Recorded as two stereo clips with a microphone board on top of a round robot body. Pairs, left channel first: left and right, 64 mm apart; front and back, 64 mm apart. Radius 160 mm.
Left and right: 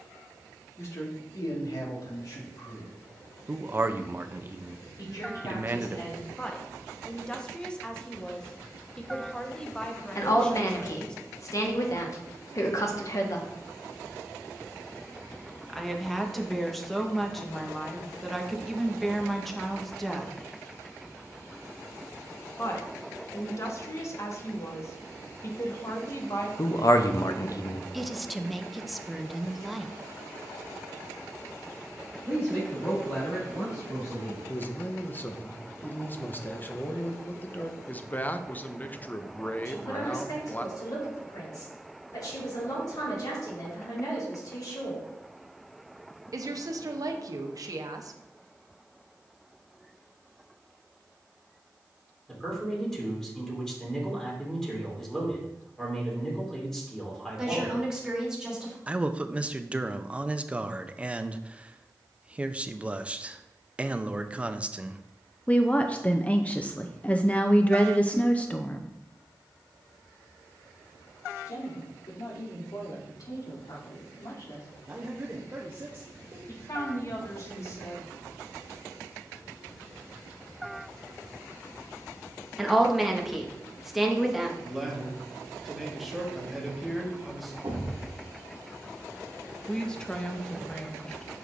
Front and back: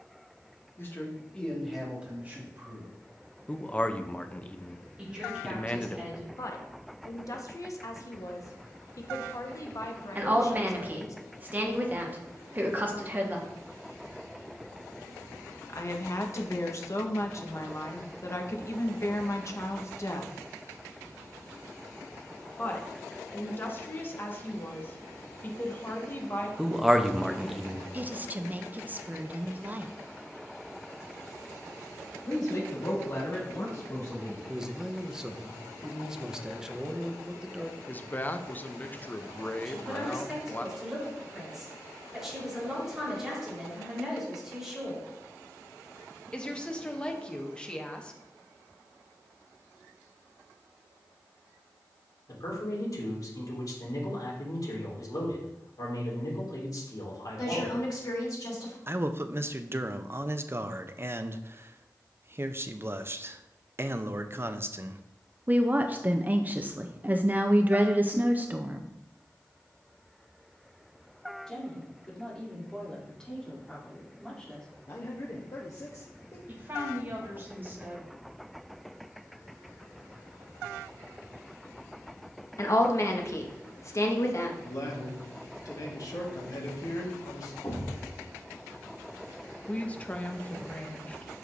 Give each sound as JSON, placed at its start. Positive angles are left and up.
{"t": 0.8, "sound": "a man speaking", "azimuth_deg": 50, "distance_m": 2.0}
{"t": 3.5, "sound": "a man speaking", "azimuth_deg": -55, "distance_m": 0.7}
{"t": 5.0, "sound": "a woman speaking", "azimuth_deg": 105, "distance_m": 3.5}
{"t": 6.4, "sound": "a woman speaking", "azimuth_deg": 15, "distance_m": 1.1}
{"t": 10.2, "sound": "a woman speaking", "azimuth_deg": 120, "distance_m": 1.4}
{"t": 15.7, "sound": "a woman speaking", "azimuth_deg": 5, "distance_m": 1.2}
{"t": 22.6, "sound": "a woman speaking", "azimuth_deg": 55, "distance_m": 1.4}
{"t": 26.6, "sound": "a man speaking", "azimuth_deg": 95, "distance_m": 0.7}
{"t": 27.9, "sound": "a woman speaking", "azimuth_deg": 180, "distance_m": 0.7}
{"t": 32.2, "sound": "a woman speaking", "azimuth_deg": 40, "distance_m": 3.0}
{"t": 34.5, "sound": "a man speaking", "azimuth_deg": 110, "distance_m": 0.9}
{"t": 37.9, "sound": "a man speaking", "azimuth_deg": 45, "distance_m": 0.8}
{"t": 39.6, "sound": "a man speaking", "azimuth_deg": 100, "distance_m": 3.5}
{"t": 46.3, "sound": "a woman speaking", "azimuth_deg": -70, "distance_m": 1.0}
{"t": 52.3, "sound": "a man speaking", "azimuth_deg": 10, "distance_m": 3.0}
{"t": 57.4, "sound": "a woman speaking", "azimuth_deg": -10, "distance_m": 3.0}
{"t": 58.9, "sound": "a man speaking", "azimuth_deg": -155, "distance_m": 0.7}
{"t": 65.5, "sound": "a woman speaking", "azimuth_deg": 140, "distance_m": 0.7}
{"t": 71.5, "sound": "a woman speaking", "azimuth_deg": 80, "distance_m": 3.0}
{"t": 74.9, "sound": "a man speaking", "azimuth_deg": -30, "distance_m": 0.9}
{"t": 76.5, "sound": "a woman speaking", "azimuth_deg": 125, "distance_m": 1.9}
{"t": 82.6, "sound": "a woman speaking", "azimuth_deg": -5, "distance_m": 1.4}
{"t": 84.6, "sound": "a man speaking", "azimuth_deg": 0, "distance_m": 1.8}
{"t": 87.6, "sound": "a thud", "azimuth_deg": -40, "distance_m": 1.8}
{"t": 89.7, "sound": "a woman speaking", "azimuth_deg": 30, "distance_m": 1.1}